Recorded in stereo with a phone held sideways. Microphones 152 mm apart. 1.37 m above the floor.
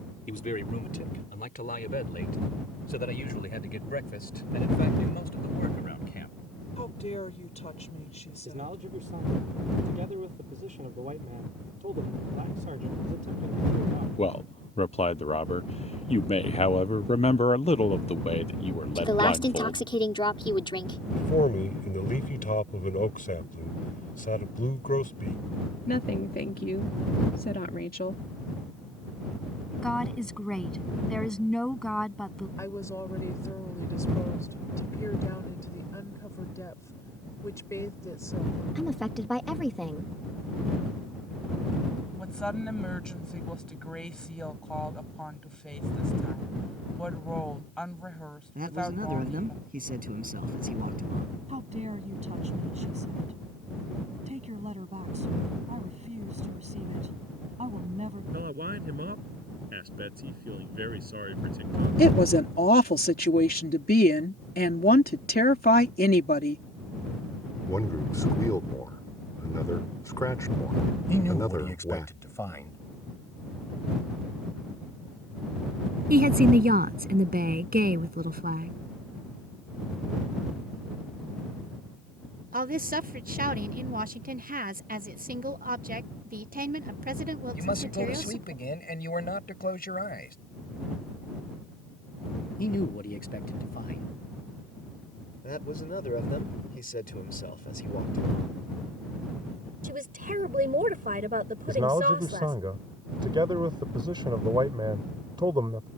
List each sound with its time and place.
0.3 s a man speaking: 60° left (ahead or behind); by 6.3 s 90° left
6.8 s a woman speaking: 45° left (ahead or behind)
8.4 s a man speaking: 55° right (ahead or behind)
14.2 s a man speaking: 45° left (ahead or behind)
18.9 s a woman speaking: 30° left (ahead or behind)
21.1 s a man speaking: 65° left (ahead or behind)
25.9 s a woman speaking: 80° left
29.8 s a woman speaking: 5° left (ahead or behind)
32.6 s a woman speaking: 20° left (ahead or behind)
38.8 s a woman speaking: centre (ahead or behind)
42.2 s a woman speaking: 5° left (ahead or behind)
48.5 s a man speaking: 65° right (ahead or behind)
51.5 s a woman speaking: 45° right (ahead or behind)
58.3 s a man speaking: 85° right
62.0 s a woman speaking: 85° left
67.7 s a man speaking: 20° left (ahead or behind)
71.1 s a man speaking: 15° left (ahead or behind)
76.1 s a woman speaking: 80° right
82.5 s a woman speaking: 70° right (ahead or behind)
87.5 s a man speaking: 85° left
92.6 s a man speaking: 75° left (ahead or behind)
95.4 s a man speaking: 70° left (ahead or behind)
99.8 s a woman speaking: 65° right (ahead or behind)
101.7 s a man speaking: 30° right (ahead or behind)